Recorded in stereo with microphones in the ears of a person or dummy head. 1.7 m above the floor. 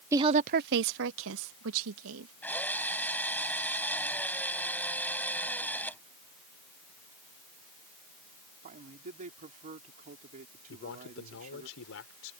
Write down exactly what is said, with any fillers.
He held up her face for a kiss, which he gave. Finally, did they prefer to cultivate the two varieties of sugar? He wanted the knowledge he lacked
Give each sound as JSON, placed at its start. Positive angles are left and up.
{"t": 0.1, "sound": "a woman speaking", "side_deg": -15}
{"t": 2.4, "sound": "a drill", "side_deg": 10}
{"t": 8.6, "sound": "a man speaking", "side_deg": -45}
{"t": 10.7, "sound": "a man speaking", "side_deg": 75}